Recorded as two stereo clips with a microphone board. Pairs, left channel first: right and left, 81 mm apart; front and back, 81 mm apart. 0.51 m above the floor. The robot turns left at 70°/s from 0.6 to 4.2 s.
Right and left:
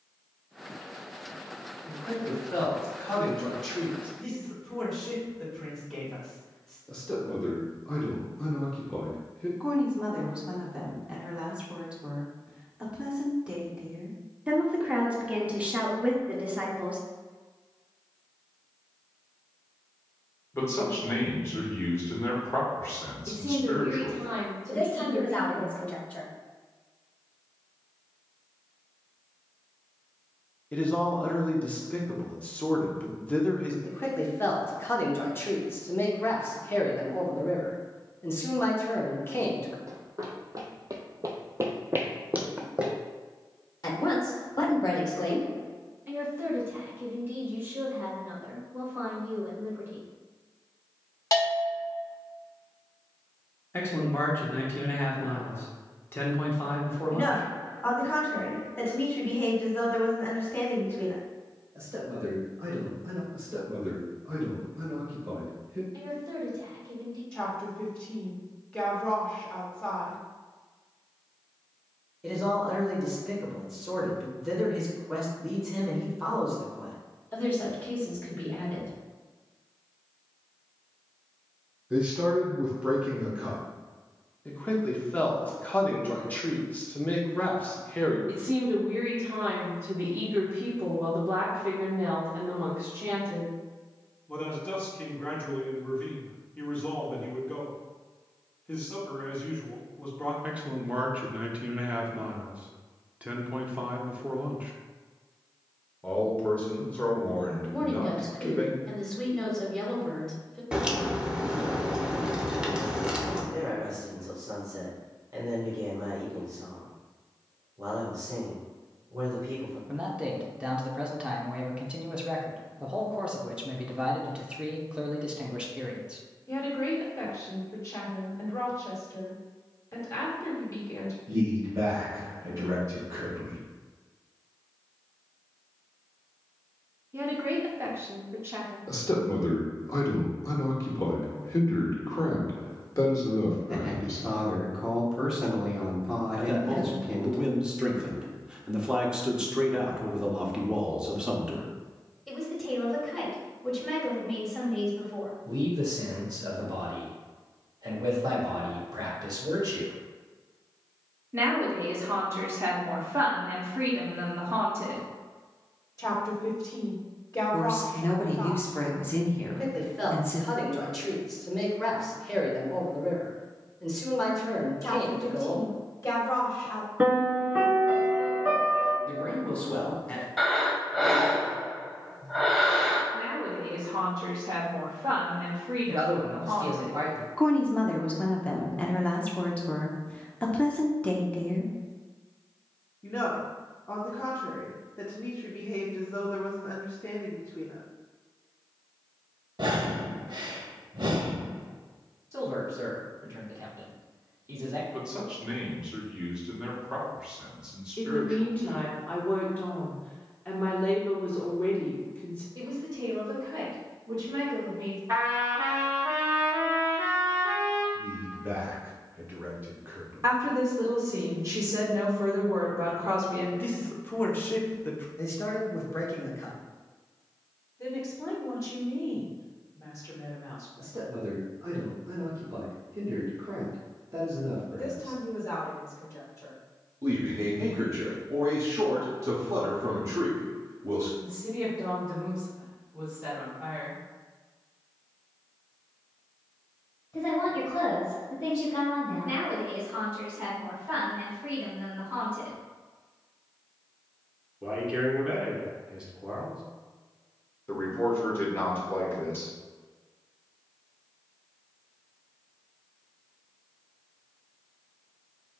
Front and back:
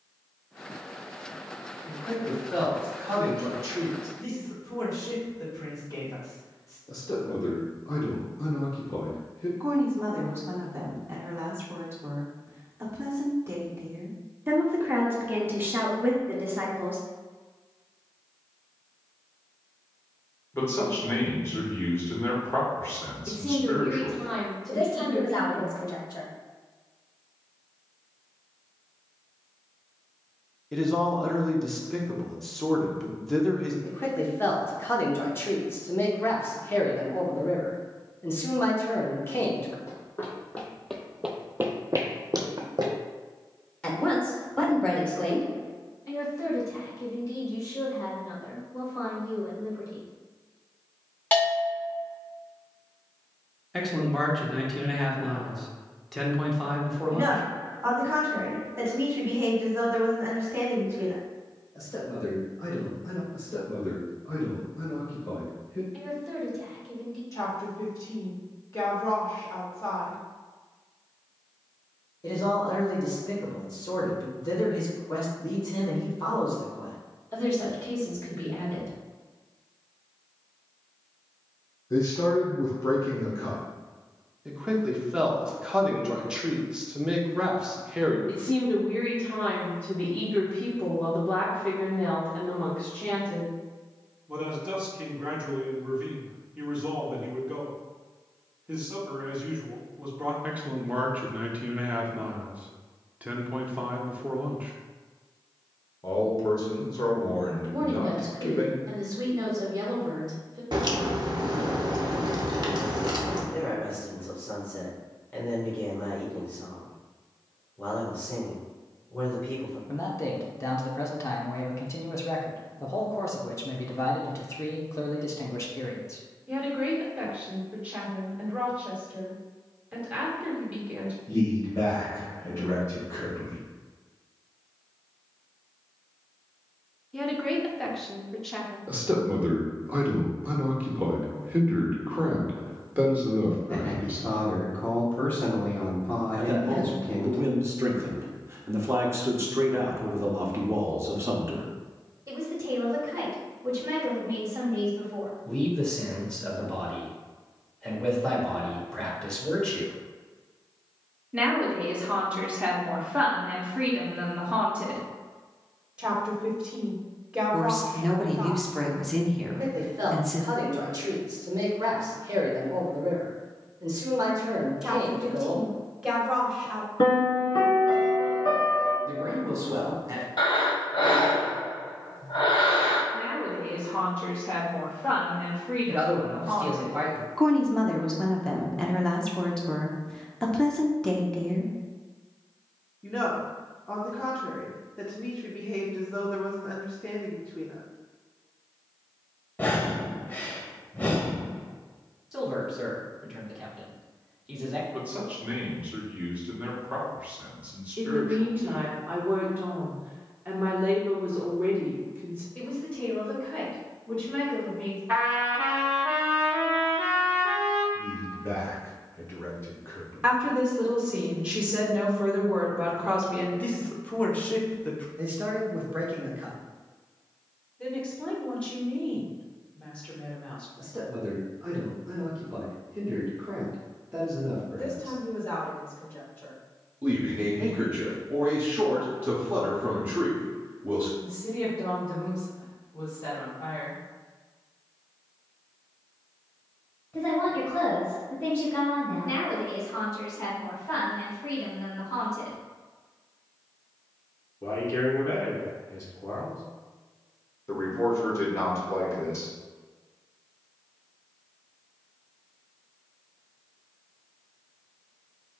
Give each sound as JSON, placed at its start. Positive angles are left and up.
{"t": 1.9, "sound": "a man speaking", "azimuth_deg": -60, "distance_m": 1.5}
{"t": 4.2, "sound": "a man speaking", "azimuth_deg": 0, "distance_m": 1.7}
{"t": 6.9, "sound": "a man speaking", "azimuth_deg": -15, "distance_m": 0.9}
{"t": 9.6, "sound": "a woman speaking", "azimuth_deg": 160, "distance_m": 1.1}
{"t": 14.5, "sound": "a woman speaking", "azimuth_deg": 145, "distance_m": 0.8}
{"t": 20.5, "sound": "a man speaking", "azimuth_deg": -45, "distance_m": 1.5}
{"t": 23.3, "sound": "a woman speaking", "azimuth_deg": 80, "distance_m": 0.9}
{"t": 24.7, "sound": "a woman speaking", "azimuth_deg": -20, "distance_m": 1.2}
{"t": 30.7, "sound": "a man speaking", "azimuth_deg": -80, "distance_m": 0.7}
{"t": 33.8, "sound": "a man speaking", "azimuth_deg": -45, "distance_m": 0.8}
{"t": 39.9, "sound": "running footsteps", "azimuth_deg": 50, "distance_m": 1.0}
{"t": 43.8, "sound": "a woman speaking", "azimuth_deg": -75, "distance_m": 1.3}
{"t": 46.1, "sound": "a woman speaking", "azimuth_deg": 35, "distance_m": 1.9}
{"t": 51.3, "sound": "a bell", "azimuth_deg": -65, "distance_m": 1.1}
{"t": 53.7, "sound": "a man speaking", "azimuth_deg": -85, "distance_m": 1.0}
{"t": 57.1, "sound": "a woman speaking", "azimuth_deg": -140, "distance_m": 1.8}
{"t": 61.8, "sound": "a man speaking", "azimuth_deg": 40, "distance_m": 1.8}
{"t": 63.3, "sound": "a man speaking", "azimuth_deg": 30, "distance_m": 1.5}
{"t": 65.9, "sound": "a woman speaking", "azimuth_deg": 90, "distance_m": 1.9}
{"t": 67.3, "sound": "a woman speaking", "azimuth_deg": -20, "distance_m": 1.7}
{"t": 72.2, "sound": "a man speaking", "azimuth_deg": 5, "distance_m": 1.8}
{"t": 77.3, "sound": "a woman speaking", "azimuth_deg": -35, "distance_m": 1.8}
{"t": 81.9, "sound": "a man speaking", "azimuth_deg": 20, "distance_m": 0.9}
{"t": 84.5, "sound": "a man speaking", "azimuth_deg": -120, "distance_m": 0.8}
{"t": 88.3, "sound": "a woman speaking", "azimuth_deg": 55, "distance_m": 0.9}
{"t": 94.3, "sound": "a man speaking", "azimuth_deg": -125, "distance_m": 1.1}
{"t": 100.4, "sound": "a man speaking", "azimuth_deg": 135, "distance_m": 0.7}
{"t": 106.0, "sound": "a man speaking", "azimuth_deg": -20, "distance_m": 1.2}
{"t": 107.7, "sound": "a woman speaking", "azimuth_deg": -170, "distance_m": 1.2}
{"t": 110.7, "sound": "a crack", "azimuth_deg": 170, "distance_m": 0.8}
{"t": 113.5, "sound": "a man speaking", "azimuth_deg": 60, "distance_m": 1.3}
{"t": 119.9, "sound": "a man speaking", "azimuth_deg": 20, "distance_m": 0.8}
{"t": 126.5, "sound": "a woman speaking", "azimuth_deg": -115, "distance_m": 1.3}
{"t": 131.3, "sound": "a man speaking", "azimuth_deg": 50, "distance_m": 1.8}
{"t": 137.1, "sound": "a woman speaking", "azimuth_deg": 80, "distance_m": 0.7}
{"t": 138.9, "sound": "a man speaking", "azimuth_deg": -120, "distance_m": 1.0}
{"t": 143.7, "sound": "a man speaking", "azimuth_deg": 10, "distance_m": 1.2}
{"t": 146.4, "sound": "a man speaking", "azimuth_deg": 165, "distance_m": 0.8}
{"t": 152.3, "sound": "a woman speaking", "azimuth_deg": -170, "distance_m": 1.4}
{"t": 155.4, "sound": "a man speaking", "azimuth_deg": 75, "distance_m": 1.5}
{"t": 161.3, "sound": "a woman speaking", "azimuth_deg": 120, "distance_m": 1.1}
{"t": 166.0, "sound": "a woman speaking", "azimuth_deg": -110, "distance_m": 1.2}
{"t": 167.5, "sound": "a woman speaking", "azimuth_deg": -90, "distance_m": 0.8}
{"t": 169.4, "sound": "a man speaking", "azimuth_deg": -175, "distance_m": 1.1}
{"t": 174.8, "sound": "a woman speaking", "azimuth_deg": -105, "distance_m": 1.4}
{"t": 177.0, "sound": "a piano", "azimuth_deg": 20, "distance_m": 1.2}
{"t": 179.1, "sound": "a man speaking", "azimuth_deg": -155, "distance_m": 1.4}
{"t": 180.4, "sound": "breathing", "azimuth_deg": 0, "distance_m": 0.8}
{"t": 183.1, "sound": "a woman speaking", "azimuth_deg": 65, "distance_m": 1.9}
{"t": 185.9, "sound": "a man speaking", "azimuth_deg": 110, "distance_m": 1.4}
{"t": 187.4, "sound": "a woman speaking", "azimuth_deg": -65, "distance_m": 0.7}
{"t": 193.0, "sound": "a woman speaking", "azimuth_deg": -60, "distance_m": 0.7}
{"t": 199.6, "sound": "breathing", "azimuth_deg": 65, "distance_m": 0.6}
{"t": 202.3, "sound": "a man speaking", "azimuth_deg": 95, "distance_m": 1.5}
{"t": 204.9, "sound": "a man speaking", "azimuth_deg": 150, "distance_m": 1.1}
{"t": 208.0, "sound": "a woman speaking", "azimuth_deg": -140, "distance_m": 1.3}
{"t": 212.6, "sound": "a woman speaking", "azimuth_deg": 70, "distance_m": 1.8}
{"t": 215.1, "sound": "a trumpet", "azimuth_deg": 120, "distance_m": 1.0}
{"t": 217.9, "sound": "a man speaking", "azimuth_deg": 40, "distance_m": 1.1}
{"t": 220.2, "sound": "a woman speaking", "azimuth_deg": 110, "distance_m": 1.4}
{"t": 223.6, "sound": "a man speaking", "azimuth_deg": -55, "distance_m": 0.8}
{"t": 225.2, "sound": "a man speaking", "azimuth_deg": -120, "distance_m": 0.9}
{"t": 227.8, "sound": "a woman speaking", "azimuth_deg": -70, "distance_m": 1.5}
{"t": 230.8, "sound": "a man speaking", "azimuth_deg": 105, "distance_m": 1.2}
{"t": 234.7, "sound": "a woman speaking", "azimuth_deg": -50, "distance_m": 1.7}
{"t": 237.0, "sound": "a man speaking", "azimuth_deg": 120, "distance_m": 0.9}
{"t": 241.2, "sound": "a woman speaking", "azimuth_deg": 20, "distance_m": 1.8}
{"t": 247.1, "sound": "a woman speaking", "azimuth_deg": -55, "distance_m": 1.9}
{"t": 249.2, "sound": "a woman speaking", "azimuth_deg": 35, "distance_m": 1.9}
{"t": 254.6, "sound": "a man speaking", "azimuth_deg": 20, "distance_m": 1.2}
{"t": 257.7, "sound": "a man speaking", "azimuth_deg": -35, "distance_m": 1.1}